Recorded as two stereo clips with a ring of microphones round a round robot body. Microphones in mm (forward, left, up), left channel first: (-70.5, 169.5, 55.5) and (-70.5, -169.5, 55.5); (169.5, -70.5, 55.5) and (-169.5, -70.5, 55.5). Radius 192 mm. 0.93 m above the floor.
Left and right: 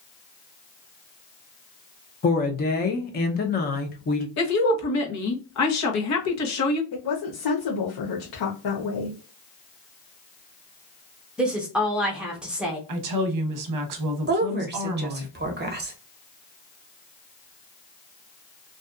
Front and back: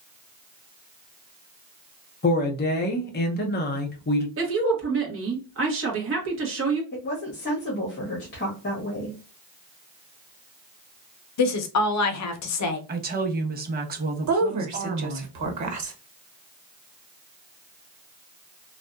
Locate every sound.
2.2 s a woman speaking: 45° left, 0.6 m
4.4 s a woman speaking: 125° left, 1.0 m
6.9 s a woman speaking: 60° left, 0.8 m
11.4 s a woman speaking: 5° right, 0.7 m
12.9 s a woman speaking: 115° right, 0.8 m
14.3 s a woman speaking: 150° right, 1.1 m